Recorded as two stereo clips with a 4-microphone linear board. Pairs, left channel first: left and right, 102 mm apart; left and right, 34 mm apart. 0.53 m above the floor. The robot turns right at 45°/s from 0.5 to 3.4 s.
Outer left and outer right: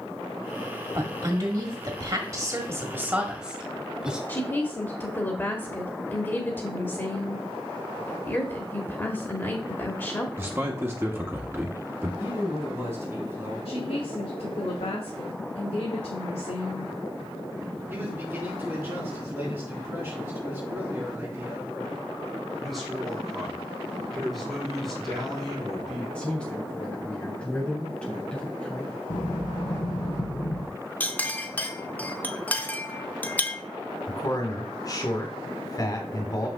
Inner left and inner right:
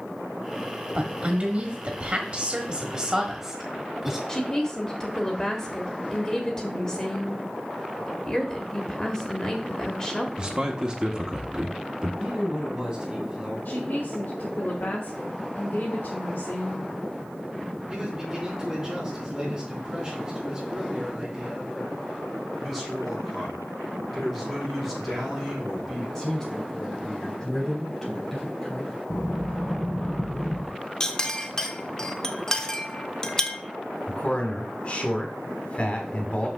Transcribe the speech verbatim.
But underneath the packed surface of the sawdust, she hastened to fill a basket and gave it to him, saying, "Fear that you pass the night without shelter." Despite this difficulty, the... You knew what it was to eat without. She hastened to fill a basket and gave it to him, saying... He was beginning to adjust his latest impressions to his earlier idea of her. Mister Walcott, there's no use dallying or being... It seems like we are driven to a different kind of... The coroner, short, fat, and bald,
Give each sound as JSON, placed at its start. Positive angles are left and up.
{"t": 0.9, "sound": "a woman speaking", "side_deg": -25, "distance_m": 1.4}
{"t": 4.3, "sound": "a woman speaking", "side_deg": 20, "distance_m": 1.4}
{"t": 10.4, "sound": "a man speaking", "side_deg": -25, "distance_m": 1.0}
{"t": 12.2, "sound": "a man speaking", "side_deg": -25, "distance_m": 4.5}
{"t": 13.7, "sound": "a woman speaking", "side_deg": 70, "distance_m": 1.8}
{"t": 17.9, "sound": "a man speaking", "side_deg": -20, "distance_m": 4.5}
{"t": 22.6, "sound": "a woman speaking", "side_deg": 0, "distance_m": 4.5}
{"t": 26.1, "sound": "a man speaking", "side_deg": 10, "distance_m": 3.5}
{"t": 29.1, "sound": "breathing", "side_deg": 50, "distance_m": 2.5}
{"t": 31.0, "sound": "a clink", "side_deg": 15, "distance_m": 0.7}
{"t": 34.1, "sound": "a man speaking", "side_deg": 40, "distance_m": 1.6}